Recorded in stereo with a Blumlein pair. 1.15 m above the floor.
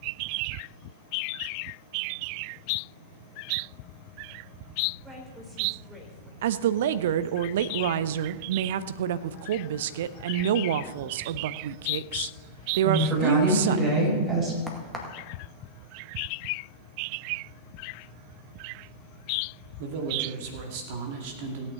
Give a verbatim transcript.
As the laggard or late riser may have to put up with cold biscuit and no waffles or buckwheat cakes, there are three today as the villagers were astonished and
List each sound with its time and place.
5.0 s a woman speaking: 15° right, 4 m
6.4 s a woman speaking: 55° right, 0.6 m
12.8 s a woman speaking: 35° right, 7 m
14.7 s a crack: 10° right, 1.9 m
19.8 s a man speaking: 50° right, 2 m